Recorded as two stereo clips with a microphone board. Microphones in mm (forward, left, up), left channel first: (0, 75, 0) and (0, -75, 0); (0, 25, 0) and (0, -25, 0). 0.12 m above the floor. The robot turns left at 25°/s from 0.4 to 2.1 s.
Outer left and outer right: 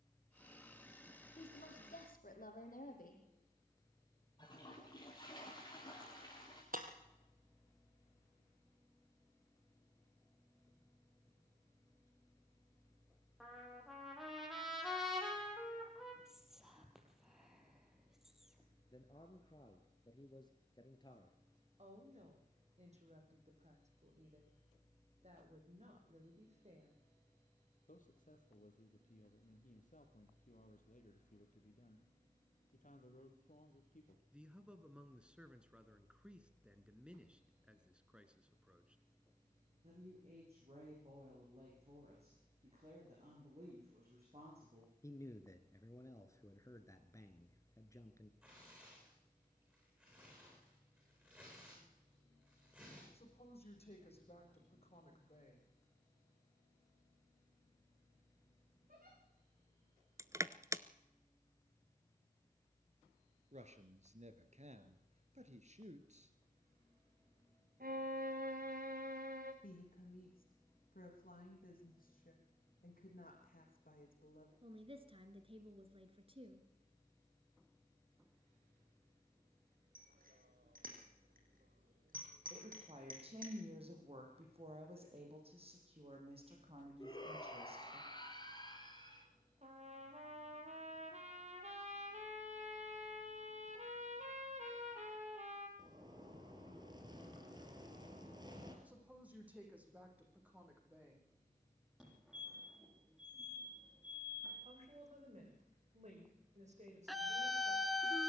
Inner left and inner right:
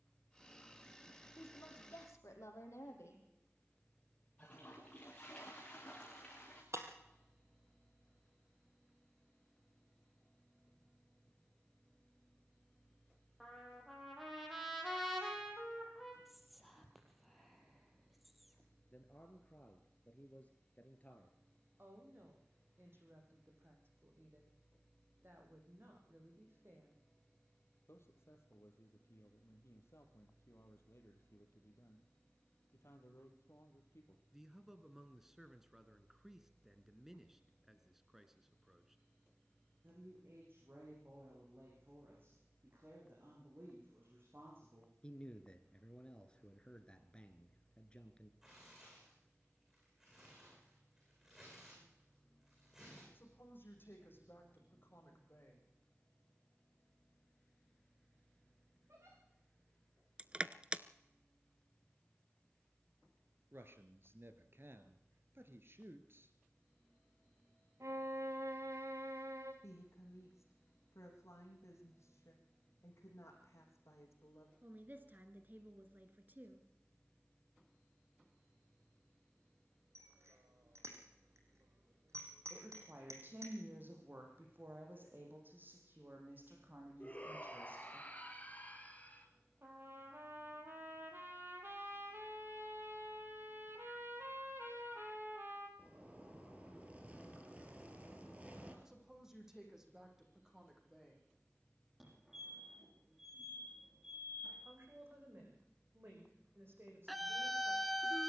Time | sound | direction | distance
1.4 | a woman speaking | 55° left (ahead or behind) | 4.5 m
4.4 | a toilet flushing | 30° left (ahead or behind) | 5.5 m
6.7 | breaking glass | 70° right (ahead or behind) | 2.5 m
13.4 | a trumpet | centre (ahead or behind) | 4 m
16.2 | whispering | 5° right (ahead or behind) | 3.5 m
18.9 | a man speaking | 30° left (ahead or behind) | 1.7 m
21.8 | a woman speaking | 50° right (ahead or behind) | 5.5 m
27.9 | a man speaking | 60° left (ahead or behind) | 3 m
34.3 | a man speaking | 5° right (ahead or behind) | 1.5 m
39.8 | a woman speaking | 45° right (ahead or behind) | 6.5 m
45.0 | a man speaking | 20° left (ahead or behind) | 1.5 m
48.4 | tearing paper | 10° right (ahead or behind) | 10 m
53.1 | a woman speaking | 45° left (ahead or behind) | 6.5 m
58.9 | a giggle | 70° right (ahead or behind) | 10 m
60.2 | crushing | 20° right (ahead or behind) | 0.7 m
63.5 | a man speaking | 55° right (ahead or behind) | 1.7 m
67.8 | a violin | 80° right | 2.5 m
69.6 | a woman speaking | 70° left (ahead or behind) | 5 m
74.6 | a woman speaking | 40° right (ahead or behind) | 1.8 m
80.0 | a bicycle bell | 70° right (ahead or behind) | 4 m
82.5 | a woman speaking | 40° right (ahead or behind) | 4.5 m
87.0 | a shout | 30° left (ahead or behind) | 2.5 m
89.6 | a trumpet | 50° right (ahead or behind) | 3 m
95.8 | a zipper | 30° right (ahead or behind) | 3 m
98.8 | a woman speaking | 10° right (ahead or behind) | 5 m
102.0 | a fire alarm | 5° right (ahead or behind) | 7.5 m
104.6 | a woman speaking | 50° right (ahead or behind) | 8 m
107.1 | a scream | centre (ahead or behind) | 1.1 m